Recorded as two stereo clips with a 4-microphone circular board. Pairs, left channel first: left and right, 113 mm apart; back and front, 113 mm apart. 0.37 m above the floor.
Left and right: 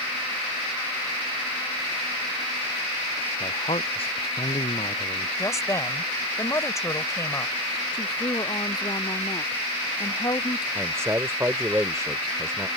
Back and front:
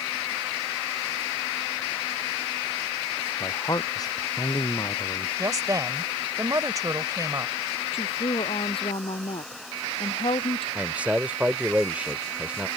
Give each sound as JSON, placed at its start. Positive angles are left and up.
{"t": 3.4, "sound": "a man speaking", "azimuth_deg": 125}
{"t": 5.4, "sound": "a woman speaking", "azimuth_deg": 40}
{"t": 7.9, "sound": "a woman speaking", "azimuth_deg": 145}
{"t": 10.8, "sound": "a man speaking", "azimuth_deg": -60}